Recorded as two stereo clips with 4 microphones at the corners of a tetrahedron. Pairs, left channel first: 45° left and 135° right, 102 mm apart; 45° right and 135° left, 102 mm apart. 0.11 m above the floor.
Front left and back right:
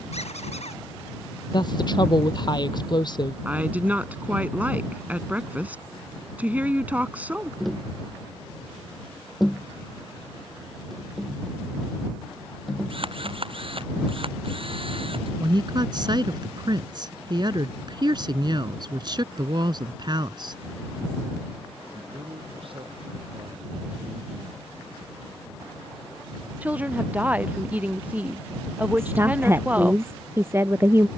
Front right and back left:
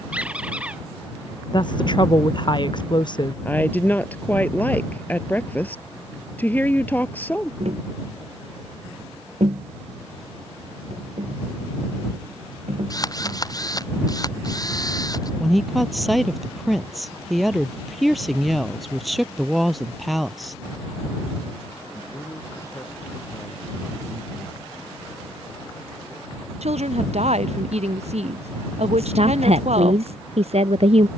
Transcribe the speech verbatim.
That's the trouble with high explosive. I did not quite like, at breakfast, to hear you talk so. When he caught sight of the prince, he uttered piercing yells which shook the walls of the palace. Children have died from eating the seeds, of which Stop ten or twelve... Please, he said with a hue.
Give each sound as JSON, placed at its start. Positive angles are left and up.
{"t": 0.1, "sound": "a squeak", "azimuth_deg": 55}
{"t": 1.5, "sound": "a woman speaking", "azimuth_deg": 0}
{"t": 3.5, "sound": "a woman speaking", "azimuth_deg": -85}
{"t": 7.6, "sound": "tapping", "azimuth_deg": 135}
{"t": 12.9, "sound": "a drill", "azimuth_deg": -100}
{"t": 15.4, "sound": "a woman speaking", "azimuth_deg": -135}
{"t": 21.9, "sound": "a man speaking", "azimuth_deg": -105}
{"t": 26.6, "sound": "a woman speaking", "azimuth_deg": 150}
{"t": 29.0, "sound": "a woman speaking", "azimuth_deg": 155}